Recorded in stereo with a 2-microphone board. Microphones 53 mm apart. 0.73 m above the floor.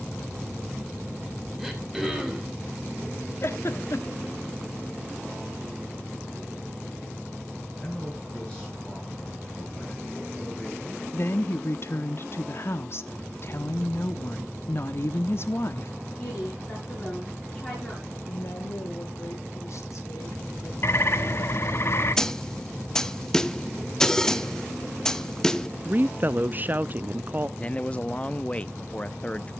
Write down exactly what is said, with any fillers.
Then he returned to the house, telling no one, not even his wife. Beauty, left alone, try not. Emmanuel will break pieces Three fellows shouting and calling. Then there was a long wait before a third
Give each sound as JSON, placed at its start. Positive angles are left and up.
{"t": 1.6, "sound": "throat clearing", "side_deg": -5, "distance_m": 2.5}
{"t": 3.4, "sound": "a giggle", "side_deg": 60, "distance_m": 1.1}
{"t": 7.8, "sound": "a man speaking", "side_deg": 20, "distance_m": 6.5}
{"t": 11.1, "sound": "a woman speaking", "side_deg": 50, "distance_m": 0.9}
{"t": 16.2, "sound": "a woman speaking", "side_deg": 25, "distance_m": 7.0}
{"t": 18.3, "sound": "a woman speaking", "side_deg": 65, "distance_m": 2.5}
{"t": 20.8, "sound": "a bird", "side_deg": 50, "distance_m": 1.0}
{"t": 22.2, "sound": "a snare drum", "side_deg": 10, "distance_m": 0.6}
{"t": 25.9, "sound": "a woman speaking", "side_deg": -35, "distance_m": 0.5}
{"t": 27.6, "sound": "a man speaking", "side_deg": 25, "distance_m": 0.6}